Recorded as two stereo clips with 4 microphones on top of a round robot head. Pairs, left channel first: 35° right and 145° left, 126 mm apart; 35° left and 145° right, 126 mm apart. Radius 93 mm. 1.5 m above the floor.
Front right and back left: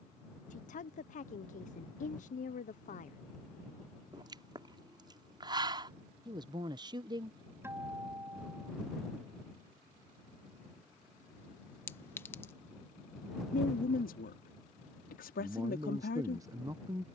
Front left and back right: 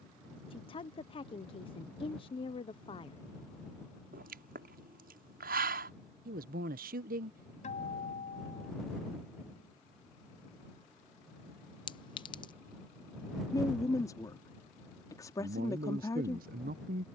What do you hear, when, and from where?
0.5 s a woman speaking: 15° right
4.1 s a pop: 155° right
6.2 s a man speaking: 155° right
7.6 s a guitar: 70° left
11.9 s a clink: 25° left
13.5 s a woman speaking: 30° right
15.4 s a man speaking: 150° right